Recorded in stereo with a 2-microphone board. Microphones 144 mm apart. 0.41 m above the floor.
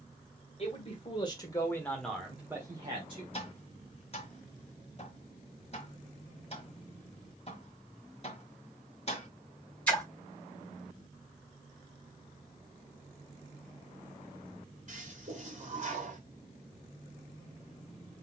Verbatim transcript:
It would be foolish to go in unarmed, but he had to.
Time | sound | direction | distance
0.6 | a man speaking | 40° left (ahead or behind) | 2 m
3.3 | tapping | 45° left (ahead or behind) | 1.2 m
9.9 | a splash | 10° left (ahead or behind) | 2.5 m
14.9 | a toilet flushing | 50° right (ahead or behind) | 2 m